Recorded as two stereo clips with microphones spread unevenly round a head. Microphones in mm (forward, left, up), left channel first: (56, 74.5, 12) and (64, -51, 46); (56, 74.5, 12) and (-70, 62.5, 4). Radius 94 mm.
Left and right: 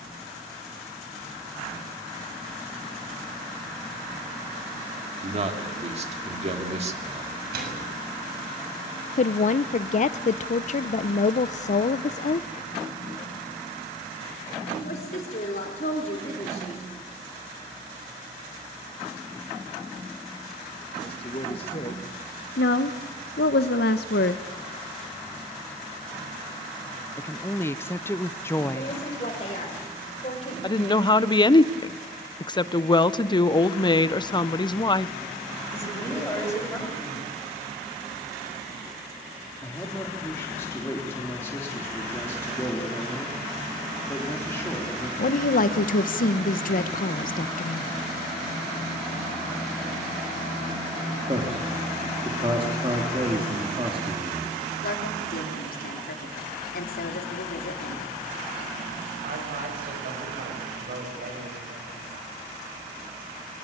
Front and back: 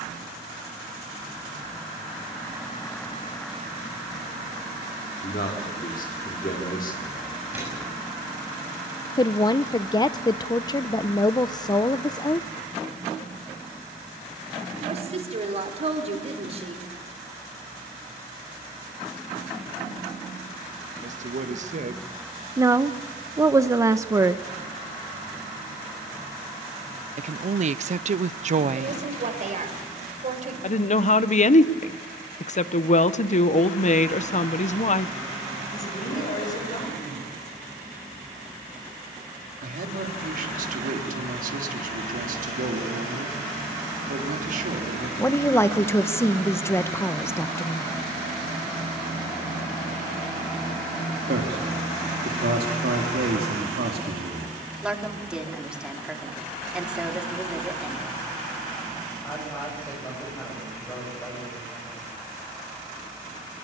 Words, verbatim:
Not at least for generations. Could one forget the tortured but noble soul of this oak? Your sister in law told you, didn't she? As to what he said, No. What was the last word? I can only accept it with joy. This is what they are. Tortured. I didn't know how to be anything except a well-to-do old maid or somebody's wife. Is it really or is it not? I had not patience to wait until my sisters were dressed to go where I wanted them, but went ashore to meet them. When are you likely to have seen these dread powers, Doctor Mann? First, the past five days in the fasting room. Largo did understand perfectly, and so this little visit ended. I'm glad to take double time for those that I know personally.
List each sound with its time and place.
5.2 s a man speaking: 50° right, 3 m
7.5 s a microwave: 90° right, 7 m
9.2 s a woman speaking: 55° left, 0.5 m
14.8 s a woman speaking: 145° left, 5 m
21.0 s a man speaking: 155° left, 1.6 m
22.6 s a woman speaking: 115° left, 0.9 m
27.2 s a woman speaking: 160° left, 0.6 m
28.8 s a woman speaking: 155° left, 5 m
30.6 s a woman speaking: 40° left, 1.0 m
35.7 s a man speaking: 20° left, 8.5 m
39.6 s a man speaking: 170° left, 3.5 m
45.2 s a woman speaking: 75° left, 1.3 m
51.3 s a man speaking: 150° right, 2.5 m
54.8 s a woman speaking: 100° left, 3.5 m
59.2 s a man speaking: 75° right, 9.5 m